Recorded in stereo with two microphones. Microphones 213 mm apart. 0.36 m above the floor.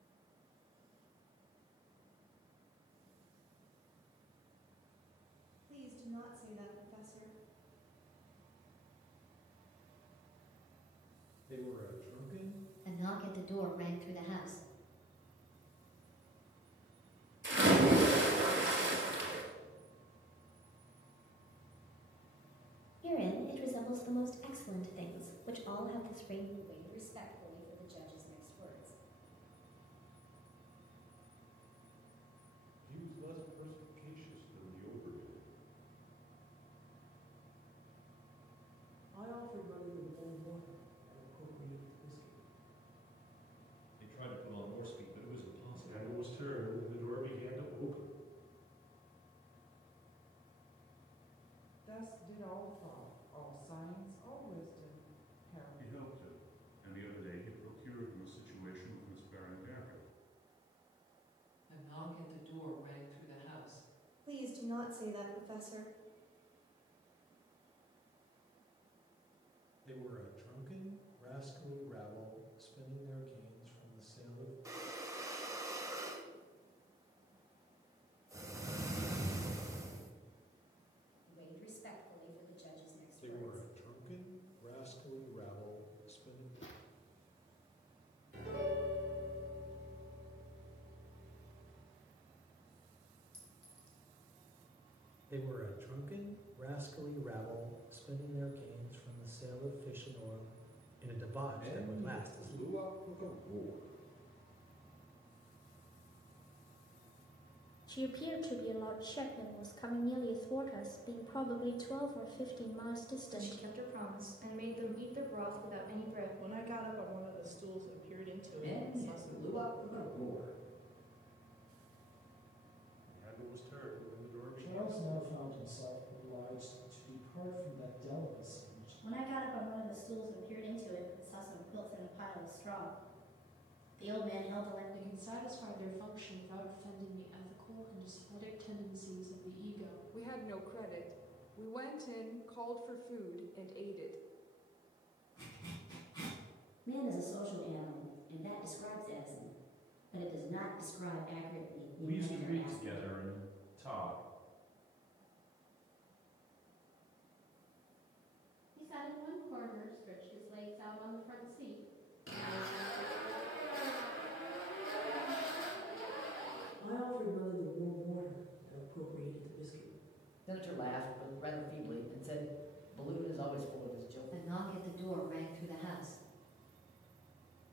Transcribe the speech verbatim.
Please do not say that, Professor. They were out drunken? A knock at the door rang through the house. Herein it resembles the most excellent things, which all have this ring. Wait respectfully for the judge's next words. He was less perspicacious than the overman. I offered money to the old woman and appropriated the whiskey. They tried to put on more speed, but it was impossible. The handle was turned and the door began to open. Thus did all thought, all science, all wisdom, help. He helped it, and the other day he procured him a situation with Miss Berenberger. A knock at the door rang through the house. Please do not say that, Professor. They were a drunken, rascally rabble, spending their gains from the sale of... Wait respectfully for the judge's next they words. They were a drunken, rascally rabble, spending... They were a drunken, rascally rabble, spending their gains from the sale of fish and oil in a debauch that would last as blew up with a roar. She appeared to be a large ship and was coming nearly athwart us, being probably twelve or fifteen miles distant. She kept her promise and made them eat their broth without any bread. When I got up on one of the stools and peered into it, it blew up with a roar. Was turned when the door began. Charles now found himself obliged to depart from that delicacy. When I got up on one of the stools and peered into it, and saw some quilts in a pile of straw. The old man held the lamp. They can satisfy their function without offending the ethical and aesthetic tendencies of the ego. We had no credit. We went in, called for food, and ate it. Man is a social animal, and that describes Edison. But it does not describe accurately. We used to read together and talk. He sat in one corner, stretched his legs out on the front seat. I offered Mother the warm water and appropriated the whiskey. Senator laughed, but rather feebly, and said, "Balloon is always full of his children." A knock at the door rang through the house.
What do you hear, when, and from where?
5.7 s a woman speaking: 30° right (ahead or behind), 2 m
11.5 s a man speaking: 20° right (ahead or behind), 2.5 m
12.8 s a woman speaking: 35° left (ahead or behind), 1.5 m
17.4 s a splash: 60° right (ahead or behind), 1.7 m
23.0 s a woman speaking: 35° left (ahead or behind), 1.3 m
26.6 s a woman speaking: 25° right (ahead or behind), 1.7 m
32.8 s a man speaking: 40° right (ahead or behind), 1.4 m
39.1 s a woman speaking: 15° right (ahead or behind), 1.9 m
44.0 s a man speaking: 40° left (ahead or behind), 1.8 m
45.7 s a man speaking: 25° right (ahead or behind), 3.5 m
51.9 s a woman speaking: 20° left (ahead or behind), 1.0 m
55.8 s a man speaking: 60° left (ahead or behind), 3 m
61.7 s a woman speaking: 30° left (ahead or behind), 3 m
64.3 s a woman speaking: 25° right (ahead or behind), 1.6 m
69.8 s a man speaking: centre (ahead or behind), 2.0 m
74.7 s breathing: 15° right (ahead or behind), 0.7 m
81.3 s a woman speaking: 55° left (ahead or behind), 1.8 m
83.2 s a man speaking: 30° left (ahead or behind), 1.0 m
86.5 s footsteps: 65° left (ahead or behind), 0.9 m
88.3 s a piano: 50° right (ahead or behind), 2 m
93.3 s a clink: 50° left (ahead or behind), 1.3 m
95.3 s a man speaking: 10° right (ahead or behind), 1.0 m
101.6 s a man speaking: 65° left (ahead or behind), 3 m
107.9 s a woman speaking: 20° left (ahead or behind), 0.9 m
113.3 s a woman speaking: 40° right (ahead or behind), 1.2 m
116.4 s a woman speaking: 35° right (ahead or behind), 1.1 m
118.6 s a man speaking: 65° left (ahead or behind), 3 m
123.1 s a man speaking: 15° right (ahead or behind), 1.2 m
124.6 s a man speaking: 45° left (ahead or behind), 2.5 m
129.0 s a woman speaking: 35° left (ahead or behind), 3 m
134.9 s a woman speaking: 20° right (ahead or behind), 2.5 m
140.1 s a woman speaking: 20° left (ahead or behind), 0.8 m
145.4 s a zipper: 20° left (ahead or behind), 3.5 m
146.9 s a woman speaking: 50° left (ahead or behind), 3 m
152.0 s a man speaking: 10° right (ahead or behind), 1.8 m
158.8 s a woman speaking: 25° right (ahead or behind), 2.5 m
162.3 s a zipper: 75° left (ahead or behind), 2.5 m
166.8 s a woman speaking: 55° left (ahead or behind), 3 m
170.5 s a man speaking: 25° left (ahead or behind), 1.7 m
174.3 s a woman speaking: 10° left (ahead or behind), 2 m